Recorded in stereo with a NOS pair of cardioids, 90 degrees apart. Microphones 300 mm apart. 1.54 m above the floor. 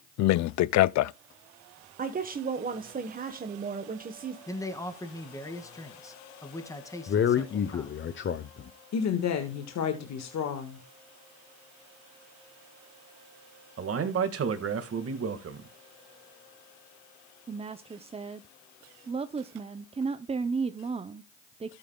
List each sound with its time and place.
0.2 s a man speaking: 70° left, 0.5 m
2.0 s a woman speaking: 30° right, 1.2 m
4.5 s a man speaking: 10° left, 2 m
7.1 s a man speaking: 40° left, 0.8 m
8.9 s a woman speaking: 65° left, 1.5 m
13.8 s a man speaking: 50° right, 1.8 m
17.5 s a woman speaking: 20° right, 0.6 m